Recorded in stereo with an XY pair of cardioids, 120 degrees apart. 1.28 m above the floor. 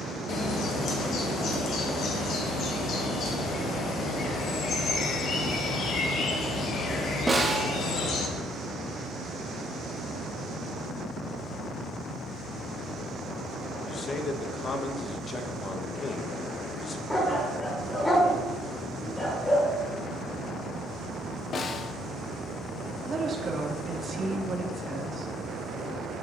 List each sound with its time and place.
0.3 s a bird: 60° left, 1.4 m
7.3 s a snare drum: 15° right, 1.2 m
13.9 s a man speaking: 40° left, 1.3 m
17.1 s a dog barking: 15° left, 2 m
21.5 s a snare drum: 45° left, 0.6 m
23.1 s a woman speaking: 35° right, 2.5 m